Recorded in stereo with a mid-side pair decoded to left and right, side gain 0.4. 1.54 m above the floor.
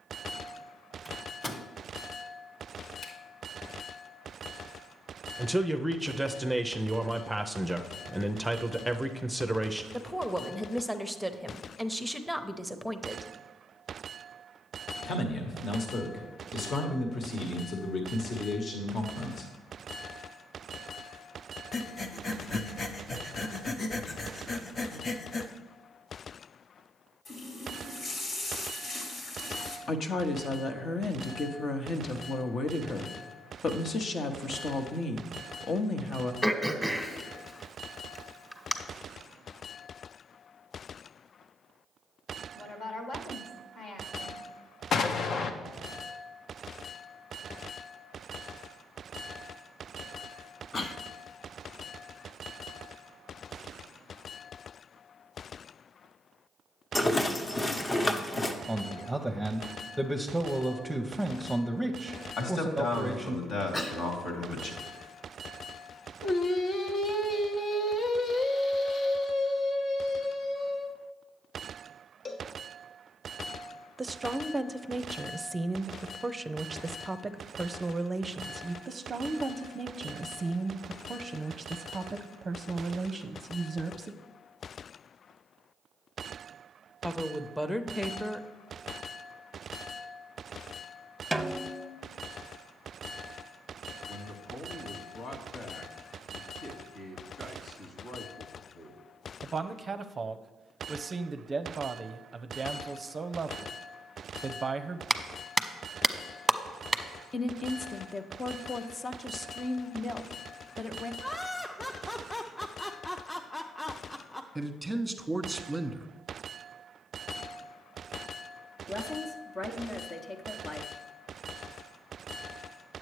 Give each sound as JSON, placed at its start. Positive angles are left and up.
{"t": 1.1, "sound": "a microwave", "azimuth_deg": 30, "distance_m": 1.4}
{"t": 3.0, "sound": "a finger snap", "azimuth_deg": 70, "distance_m": 2.0}
{"t": 5.4, "sound": "a man speaking", "azimuth_deg": -10, "distance_m": 0.6}
{"t": 9.9, "sound": "a woman speaking", "azimuth_deg": 0, "distance_m": 0.8}
{"t": 15.1, "sound": "a man speaking", "azimuth_deg": 55, "distance_m": 1.4}
{"t": 21.7, "sound": "breathing", "azimuth_deg": 45, "distance_m": 1.0}
{"t": 27.2, "sound": "a running tap", "azimuth_deg": 70, "distance_m": 1.8}
{"t": 29.9, "sound": "a woman speaking", "azimuth_deg": 55, "distance_m": 1.0}
{"t": 36.4, "sound": "throat clearing", "azimuth_deg": 5, "distance_m": 1.3}
{"t": 42.5, "sound": "a woman speaking", "azimuth_deg": 65, "distance_m": 1.6}
{"t": 44.9, "sound": "an explosion", "azimuth_deg": 65, "distance_m": 0.7}
{"t": 50.7, "sound": "a cough", "azimuth_deg": 50, "distance_m": 0.7}
{"t": 57.0, "sound": "a rattle", "azimuth_deg": 30, "distance_m": 1.0}
{"t": 58.7, "sound": "a man speaking", "azimuth_deg": -10, "distance_m": 0.8}
{"t": 62.4, "sound": "a man speaking", "azimuth_deg": 70, "distance_m": 1.9}
{"t": 63.7, "sound": "a cough", "azimuth_deg": 30, "distance_m": 1.3}
{"t": 66.2, "sound": "singing", "azimuth_deg": 50, "distance_m": 1.0}
{"t": 72.2, "sound": "a cowbell", "azimuth_deg": 40, "distance_m": 1.3}
{"t": 74.0, "sound": "a woman speaking", "azimuth_deg": -25, "distance_m": 0.6}
{"t": 78.8, "sound": "a woman speaking", "azimuth_deg": -35, "distance_m": 0.6}
{"t": 87.0, "sound": "a woman speaking", "azimuth_deg": 5, "distance_m": 0.8}
{"t": 91.3, "sound": "a snare drum", "azimuth_deg": -5, "distance_m": 0.7}
{"t": 94.1, "sound": "a man speaking", "azimuth_deg": 65, "distance_m": 1.9}
{"t": 99.4, "sound": "a man speaking", "azimuth_deg": -40, "distance_m": 0.6}
{"t": 105.1, "sound": "a clap", "azimuth_deg": -15, "distance_m": 0.8}
{"t": 107.3, "sound": "a woman speaking", "azimuth_deg": 35, "distance_m": 0.6}
{"t": 111.2, "sound": "laughter", "azimuth_deg": 15, "distance_m": 0.6}
{"t": 114.5, "sound": "a man speaking", "azimuth_deg": -10, "distance_m": 1.0}
{"t": 118.9, "sound": "a woman speaking", "azimuth_deg": 45, "distance_m": 1.0}